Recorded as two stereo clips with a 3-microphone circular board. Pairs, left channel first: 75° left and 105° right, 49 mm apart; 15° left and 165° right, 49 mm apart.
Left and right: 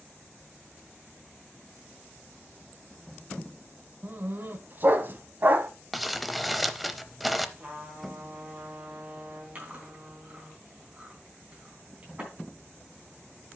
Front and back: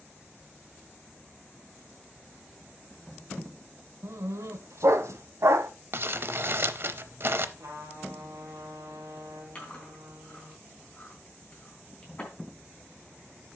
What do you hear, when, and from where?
4.0 s a dog barking: 150° right, 0.7 m
5.9 s crumpling: 165° left, 0.6 m
7.6 s a trumpet: 170° right, 2 m
9.6 s chewing: 40° right, 3.5 m